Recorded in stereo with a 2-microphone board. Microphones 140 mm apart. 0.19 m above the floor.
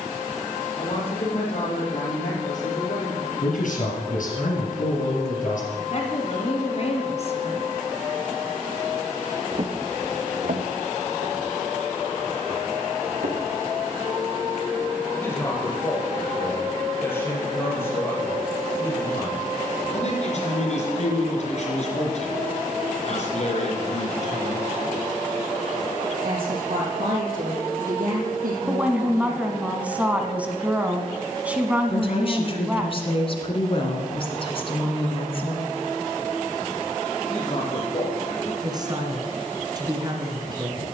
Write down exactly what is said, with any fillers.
Put yourself in this turn and pull away the dust. That will lead to randomness. It's not your fault. Just take the nervous or otherwise. Only every time this new invitation is wanted. Asked Valerian from the time. As he walked quietly, he began to think. But when her mother-in-law saw it was a girl, she wrung her hands and wept. Her slaves pretty well, was the testimony answer. It's silent, to be happy today.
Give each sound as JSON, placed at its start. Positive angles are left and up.
{"t": 0.8, "sound": "a woman speaking", "side_deg": 45, "distance_m": 6.5}
{"t": 3.4, "sound": "a man speaking", "side_deg": 65, "distance_m": 4.0}
{"t": 5.8, "sound": "a woman speaking", "side_deg": 45, "distance_m": 2.0}
{"t": 9.5, "sound": "footsteps", "side_deg": -30, "distance_m": 1.0}
{"t": 15.2, "sound": "a man speaking", "side_deg": 15, "distance_m": 3.5}
{"t": 19.9, "sound": "a man speaking", "side_deg": 50, "distance_m": 3.5}
{"t": 26.2, "sound": "a woman speaking", "side_deg": -80, "distance_m": 5.0}
{"t": 28.7, "sound": "a woman speaking", "side_deg": -10, "distance_m": 1.2}
{"t": 31.9, "sound": "a woman speaking", "side_deg": 40, "distance_m": 1.8}
{"t": 37.2, "sound": "a man speaking", "side_deg": 35, "distance_m": 4.5}
{"t": 38.6, "sound": "a woman speaking", "side_deg": -30, "distance_m": 2.0}